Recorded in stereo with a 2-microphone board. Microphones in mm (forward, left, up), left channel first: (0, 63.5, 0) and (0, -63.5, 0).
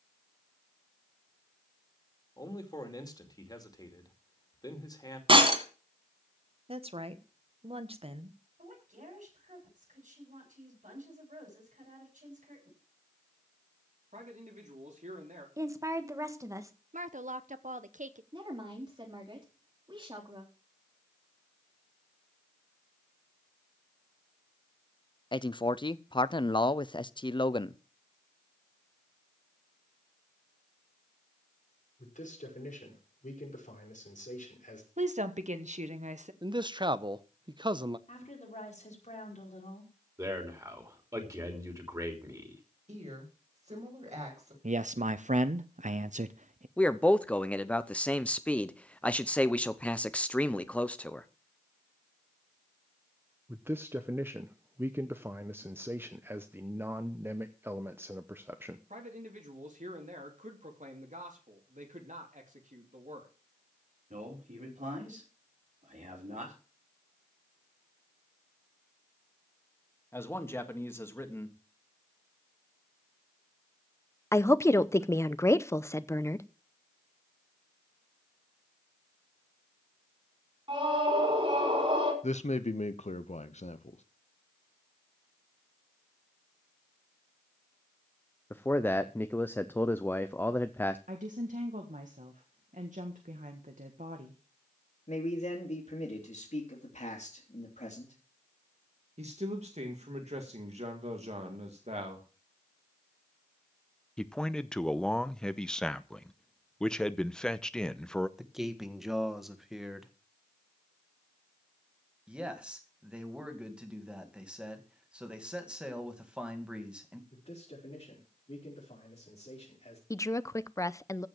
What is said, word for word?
Only for an instant he hesitated. Then his hand. That's right. Lunch then. For what garish purpose could she want to use bunches of roses cut out of Chin's curtain? Private individuals here and there. It inspired the rest of us. Martha locked up all the cake. Never mind, said Margaret. We shall grow. eighteen forty, partner-in-law with S T Logan. With this definition, we can define a sensation as... Please don't begin shooting, I said. In this travel, because of my... After the rice has browned a little. There now, again you degrade me. Here, similar acts of... Yes, my friend, I answered. We are both going at about the same speed. I should say we shall pass extremely close to her. With this definition, we can define a sensation as the non-mnemic elements in a perception. Private individuals here and there could proclaim the gospel. They could not execute the word. No, he replies, I have not. As one Japanese has written, I hope you don't think me ungrateful, said Bernard. This may be made clear by examples. Before that, Nicholas had told his wife all that had passed. I disentangled myself and jumped behind the dead body. May we then be permitted to speak of the past in the present? He still abstained from addressing Jean Valjean as thou. He pointed to a long, heavy sapling, which had been fetched in for... The gaping jaws appeared. Yes, they were good to do that, they said. So they set sail with a fine breeze. And with this definition, we can define a sensation as... He drew a quick breath and looked...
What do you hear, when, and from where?
2.4 s a man speaking: 30° left (ahead or behind), 2.5 m
5.3 s breaking glass: 45° right (ahead or behind), 2 m
6.7 s a woman speaking: 50° right (ahead or behind), 1.1 m
8.6 s a woman speaking: 80° right, 8 m
14.1 s a man speaking: 75° right (ahead or behind), 4 m
15.6 s a woman speaking: 25° right (ahead or behind), 1.4 m
16.9 s a woman speaking: 80° right, 1.0 m
18.3 s a woman speaking: 35° right (ahead or behind), 4 m
25.3 s a man speaking: 40° left (ahead or behind), 0.5 m
32.0 s a man speaking: 90° left, 5.5 m
35.0 s a woman speaking: 65° right (ahead or behind), 1.3 m
36.4 s a man speaking: 35° right (ahead or behind), 0.7 m
38.1 s a woman speaking: 65° left (ahead or behind), 5 m
40.2 s a man speaking: 25° right (ahead or behind), 3.5 m
42.9 s a woman speaking: 60° right (ahead or behind), 6.5 m
44.6 s a man speaking: 70° right (ahead or behind), 0.6 m
46.8 s a man speaking: 10° left (ahead or behind), 0.9 m
53.5 s a man speaking: 20° right (ahead or behind), 0.7 m
58.9 s a man speaking: 75° right (ahead or behind), 3 m
64.1 s a man speaking: 75° right (ahead or behind), 5 m
70.1 s a man speaking: 20° left (ahead or behind), 1.8 m
74.3 s a woman speaking: 20° left (ahead or behind), 0.7 m
80.7 s a scream: 45° right (ahead or behind), 6.5 m
82.2 s a man speaking: 65° left (ahead or behind), 0.8 m
88.5 s a man speaking: 15° left (ahead or behind), 0.6 m
91.1 s a woman speaking: 80° right, 1.7 m
95.1 s a man speaking: 65° left (ahead or behind), 3 m
99.2 s a man speaking: 60° right (ahead or behind), 2.0 m
104.2 s a man speaking: 5° left (ahead or behind), 0.7 m
108.4 s a man speaking: 5° right (ahead or behind), 1.5 m
112.3 s a man speaking: 10° right (ahead or behind), 2.5 m
117.3 s a man speaking: 55° left (ahead or behind), 5 m
120.1 s a woman speaking: 25° left (ahead or behind), 0.5 m